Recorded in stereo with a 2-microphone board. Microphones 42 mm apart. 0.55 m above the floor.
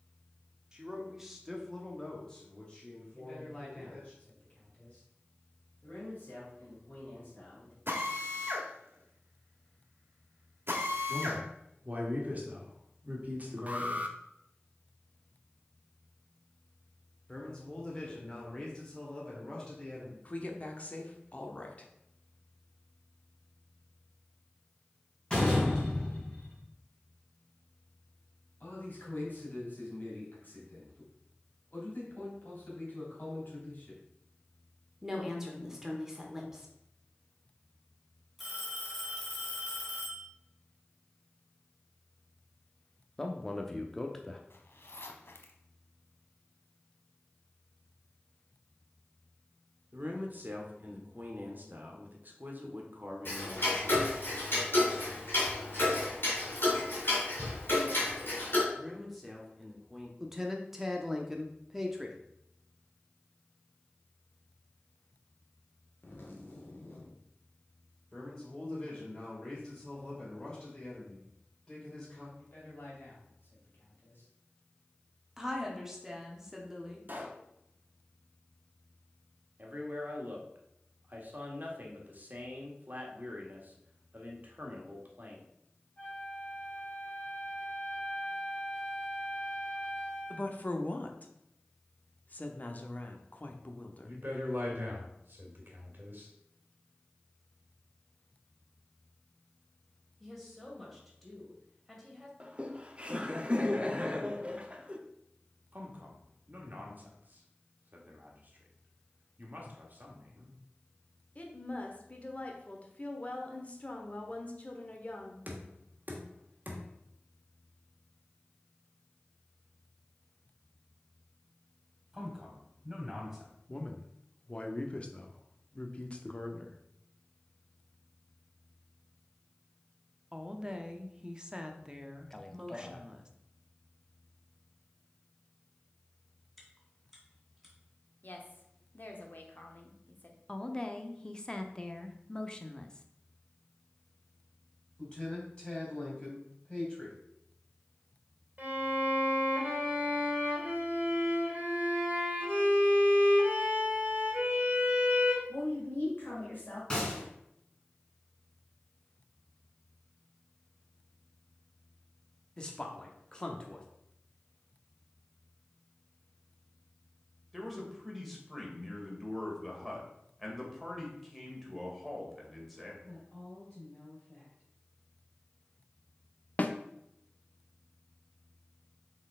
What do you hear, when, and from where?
0.7 s a man speaking: 20° right (ahead or behind), 1.4 m; by 4.1 s 35° left (ahead or behind), 2.5 m
3.1 s a man speaking: 30° left (ahead or behind), 3.5 m
5.8 s a man speaking: 40° left (ahead or behind), 3 m
7.9 s a drill: 65° right (ahead or behind), 1.5 m
11.1 s a man speaking: 40° right (ahead or behind), 1.6 m
13.7 s an alarm: 40° right (ahead or behind), 0.7 m
17.3 s a man speaking: 20° left (ahead or behind), 1.6 m
20.2 s a woman speaking: 35° left (ahead or behind), 1.1 m
25.3 s a door slam: 20° left (ahead or behind), 3 m
28.6 s a man speaking: 50° left (ahead or behind), 3 m
35.0 s a woman speaking: 10° right (ahead or behind), 1.6 m
38.4 s a phone ringing: 5° right (ahead or behind), 3.5 m
43.2 s a man speaking: 10° left (ahead or behind), 0.7 m
44.5 s a zipper: 75° left (ahead or behind), 0.9 m
49.9 s a man speaking: 50° right (ahead or behind), 1.1 m
53.2 s ticking: 55° left (ahead or behind), 3 m
58.7 s a man speaking: centre (ahead or behind), 1.5 m
60.2 s a man speaking: 5° right (ahead or behind), 0.6 m
66.0 s a zipper: 60° left (ahead or behind), 1.5 m
68.1 s a man speaking: 15° left (ahead or behind), 2 m
72.4 s a man speaking: 55° left (ahead or behind), 3 m
75.4 s a woman speaking: 10° right (ahead or behind), 1.3 m
77.1 s a pop: 50° right (ahead or behind), 1.3 m
79.6 s a man speaking: 45° right (ahead or behind), 1.5 m
86.0 s a flute: 40° left (ahead or behind), 3 m
90.3 s a woman speaking: 45° left (ahead or behind), 0.9 m
94.0 s a man speaking: 50° right (ahead or behind), 2.5 m
100.2 s a woman speaking: 5° left (ahead or behind), 2.5 m
102.4 s laughter: 30° right (ahead or behind), 0.8 m
105.7 s a man speaking: 45° right (ahead or behind), 1.7 m
111.3 s a woman speaking: 35° left (ahead or behind), 1.2 m
115.5 s knocking: 45° right (ahead or behind), 1.5 m
122.1 s a man speaking: 5° right (ahead or behind), 2.5 m
123.7 s a man speaking: 30° left (ahead or behind), 0.7 m
130.3 s a woman speaking: 20° right (ahead or behind), 0.7 m
132.3 s a man speaking: 10° left (ahead or behind), 0.7 m
136.6 s chewing: centre (ahead or behind), 2 m
138.2 s a woman speaking: 50° left (ahead or behind), 1.2 m
140.5 s a woman speaking: 20° left (ahead or behind), 0.7 m
145.0 s a man speaking: 25° left (ahead or behind), 3 m
148.6 s a violin: 40° right (ahead or behind), 2.5 m
155.5 s a woman speaking: 60° left (ahead or behind), 2.5 m
156.9 s a gunshot: 20° left (ahead or behind), 2 m
162.6 s a man speaking: 20° left (ahead or behind), 0.9 m
167.5 s a man speaking: centre (ahead or behind), 2.0 m
173.0 s a woman speaking: 25° left (ahead or behind), 3 m
176.6 s a snare drum: 40° left (ahead or behind), 0.5 m